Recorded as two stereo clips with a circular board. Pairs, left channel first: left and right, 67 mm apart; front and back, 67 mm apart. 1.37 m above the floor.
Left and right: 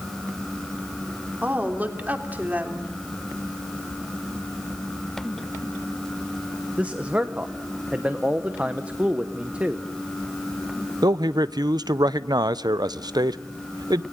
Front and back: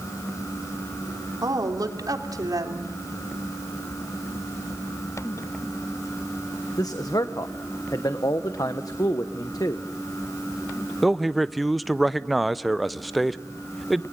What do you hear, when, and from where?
1.4 s a woman speaking: 155° right, 3 m
6.8 s a man speaking: 20° right, 1.1 m
11.0 s a man speaking: 90° right, 0.6 m